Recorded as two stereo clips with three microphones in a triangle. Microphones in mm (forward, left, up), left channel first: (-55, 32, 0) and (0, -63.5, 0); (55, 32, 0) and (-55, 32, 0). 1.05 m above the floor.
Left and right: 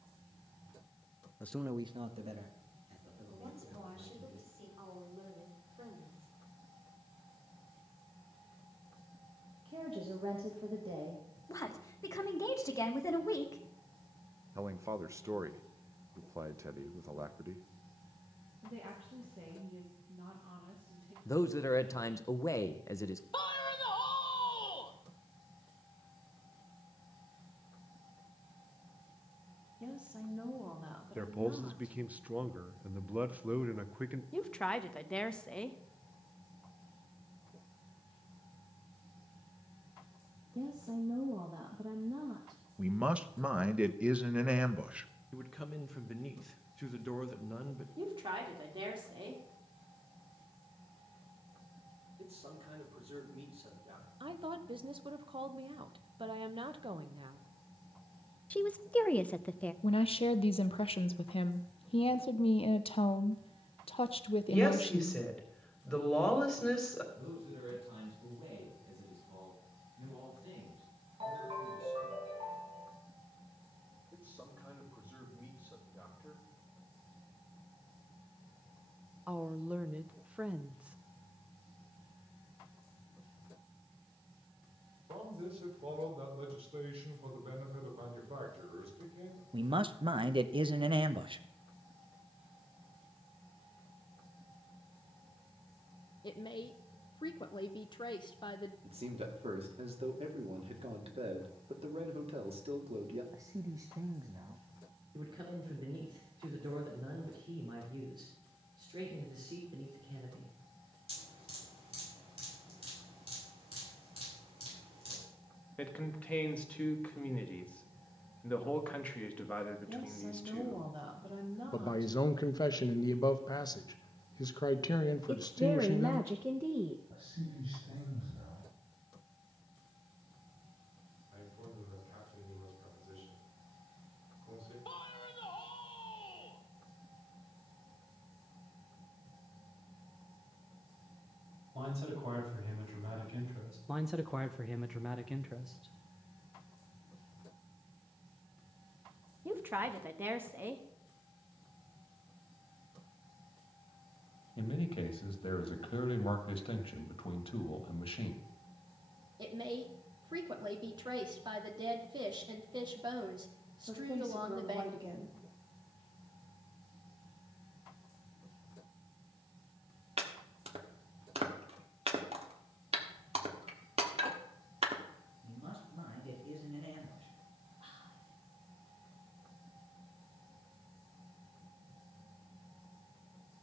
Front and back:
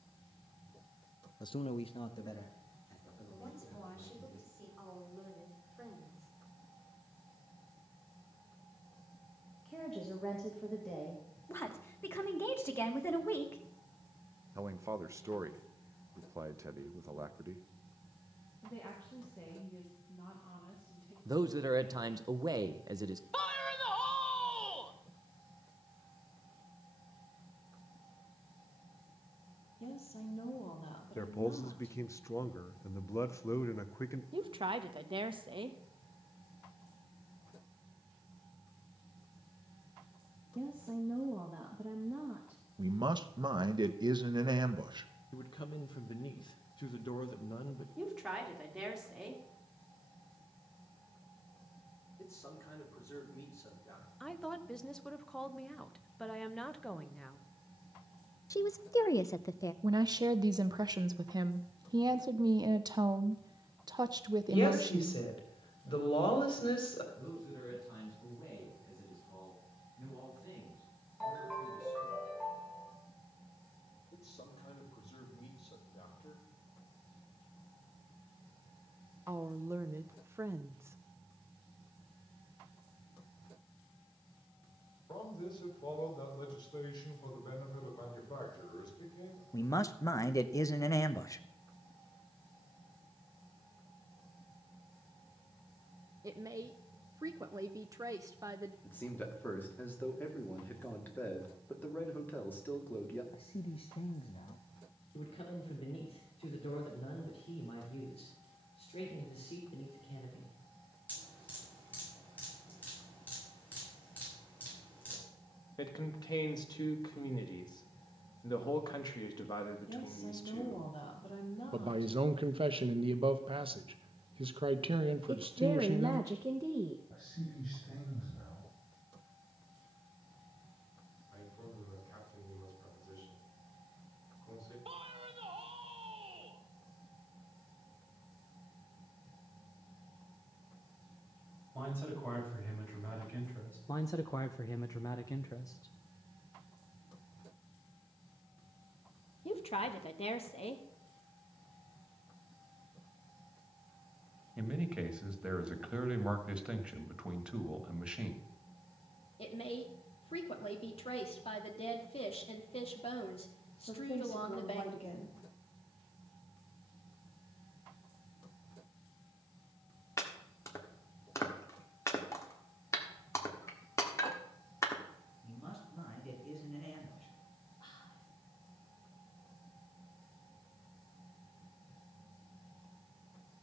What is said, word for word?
The sooner we start, the better. Once more, she could see our learned friends. Carriages are rented for the day. What? Become engaged again within a week? Telling father's story, replied Teddy with alacrity. Did they actually say he is not honest? And takes those that are at times away, as it is. Fire in the hole! Yes, I know all that. But Their I'm pulses not. became stronger, and the blood flowed in a quickened. You've tried it, I dare say. Yes, I know all that, but I'm not. We must mind it isn't an ambush. He would come in from beneath, through the door that none but... You've tried it, I dare say. It's some kind of preserved meat, said the doctor. I thought business would have called me out, but I am not going now. She was furious at the fair. When I shared these impressions with him, he answered me in a tone touched with emotion. Yes, he said, the lawlessness... Those that are at times away, as it is called, knew all things. It's some kind of preserved meat, said the doctor. Our learned friends. From this it followed that legislation for the benefit of manufacturers became... We must mind it isn't an ambush. It may frequently be traced by the... It seemed at first as though everyone had gone to bed, but the red hotel still glowed yet. I see these things now. He would come in from beneath, through the door that none but he might use, straight into the seat beneath the canopy. It contains two communities, and the whole country is divided between yes, these two. Yes, I know all that, but I'm not. But by his own confession in the above passage, his criterion for it's distinguishing them... It's very magic indeed. I see these things now. I informed him of Captain Nemo's proposition. Fire in the hole! Lines had acquired for him a dramatic interest. Lines had acquired for him a dramatic interest. You've tried it, I dare say. In many cases, there is a clearly marked distinction between tool and machine. It may frequently be traced by the dead fish and fish bones strewed along the bank. Again. You must mind it isn't an ambush.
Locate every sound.
1.4 s a man speaking: 55° left, 0.6 m; by 4.4 s 65° right, 4.5 m
3.4 s a woman speaking: 65° right, 6 m
4.8 s a woman speaking: 90° right, 3 m
9.7 s a woman speaking: 85° right, 1.8 m
11.5 s a woman speaking: 65° left, 1.5 m
14.6 s a man speaking: 120° right, 0.7 m
18.6 s a woman speaking: 70° right, 2 m
21.2 s a man speaking: 160° left, 0.7 m
23.3 s a man speaking: 80° left, 1.1 m
29.8 s a woman speaking: 20° left, 2.0 m
31.1 s a man speaking: straight ahead, 0.6 m
34.3 s a woman speaking: 160° right, 0.9 m
40.5 s a woman speaking: 105° right, 1.2 m
42.8 s a man speaking: 140° right, 0.8 m
45.3 s a man speaking: 30° left, 0.9 m
48.0 s a woman speaking: 95° right, 2.5 m
52.2 s a man speaking: 60° right, 3.5 m
54.2 s a woman speaking: 85° right, 0.8 m
58.5 s a woman speaking: 50° left, 0.5 m
59.8 s a woman speaking: 135° left, 0.8 m
64.5 s a woman speaking: 35° left, 3 m
67.1 s a man speaking: 50° right, 8.5 m
71.2 s a ringtone: 75° right, 8.5 m
74.1 s a man speaking: 15° left, 3 m
79.3 s a woman speaking: 130° right, 0.5 m
85.1 s a man speaking: 45° right, 4 m
89.5 s a man speaking: 50° right, 0.7 m
96.2 s a woman speaking: 135° left, 0.6 m
98.8 s a man speaking: 70° right, 2 m
103.3 s a man speaking: 10° right, 0.7 m
105.1 s a man speaking: 20° right, 2.5 m
111.1 s dripping: 75° right, 7 m
115.8 s a man speaking: 45° left, 1.6 m
119.9 s a woman speaking: 25° right, 3 m
121.7 s a man speaking: 165° left, 0.8 m
125.3 s a woman speaking: 125° right, 0.8 m
127.1 s a man speaking: 85° right, 8 m
131.3 s a man speaking: 55° right, 7.5 m
134.8 s a man speaking: 155° left, 1.3 m
141.7 s a man speaking: 70° right, 6 m
143.9 s a man speaking: 25° left, 0.6 m
149.4 s a woman speaking: 10° left, 1.3 m
154.6 s a man speaking: 100° left, 1.6 m
159.4 s a woman speaking: 15° right, 2 m
163.9 s a woman speaking: 10° right, 1.9 m
170.2 s chopping: 60° right, 1.3 m
175.4 s a man speaking: 85° right, 9 m
177.8 s whispering: 45° right, 3 m